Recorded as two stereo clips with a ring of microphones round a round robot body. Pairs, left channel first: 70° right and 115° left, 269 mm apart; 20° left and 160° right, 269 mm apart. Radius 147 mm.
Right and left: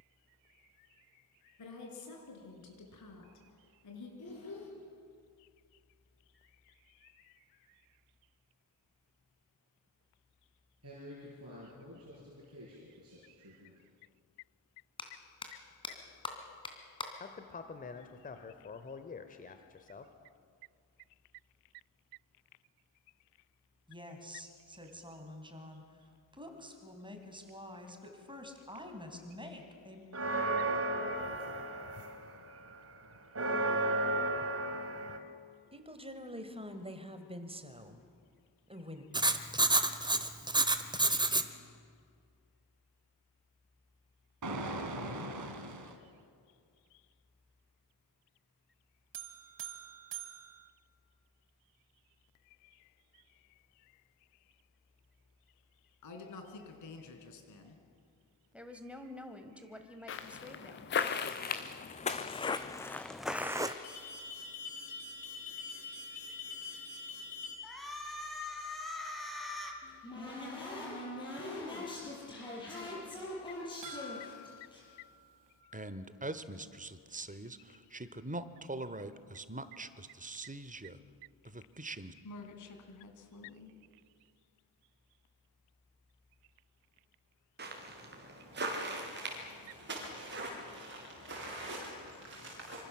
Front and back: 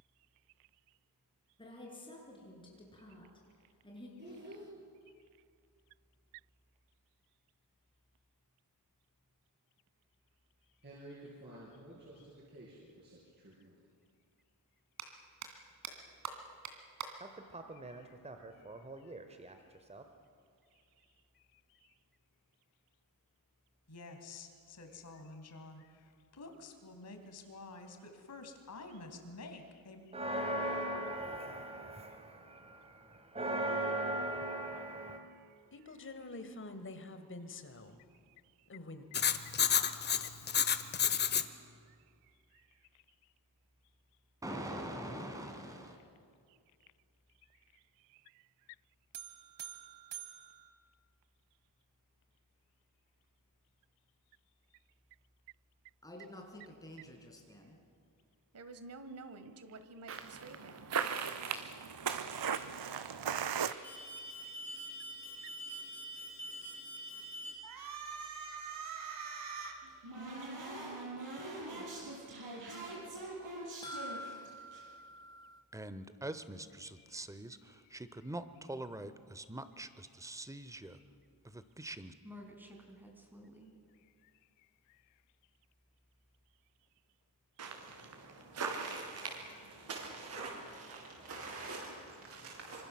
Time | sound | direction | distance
1.6 | a woman speaking | 50° right | 5.5 m
4.2 | a child speaking | 105° right | 7 m
10.8 | a man speaking | 150° left | 6 m
15.0 | a clap | 140° right | 3 m
17.2 | a man speaking | 105° right | 1.4 m
23.9 | a woman speaking | 40° left | 3 m
30.1 | a bell | 135° left | 2.0 m
35.7 | a woman speaking | 50° left | 2.0 m
39.1 | writing | 45° left | 1.2 m
44.4 | an explosion | 125° left | 2 m
49.1 | a buzzer | 155° left | 1.3 m
56.0 | a man speaking | 55° right | 4 m
58.5 | a woman speaking | 165° right | 1.8 m
60.1 | footsteps | 115° right | 2.5 m
63.8 | an alarm | 60° right | 7 m
67.6 | a shout | 155° right | 4 m
69.8 | a cupboard door | 140° right | 7 m
73.8 | a chime | 100° left | 2.5 m
75.7 | a man speaking | 135° left | 1.0 m
82.2 | a woman speaking | 75° right | 3 m
87.6 | footsteps | 170° left | 4 m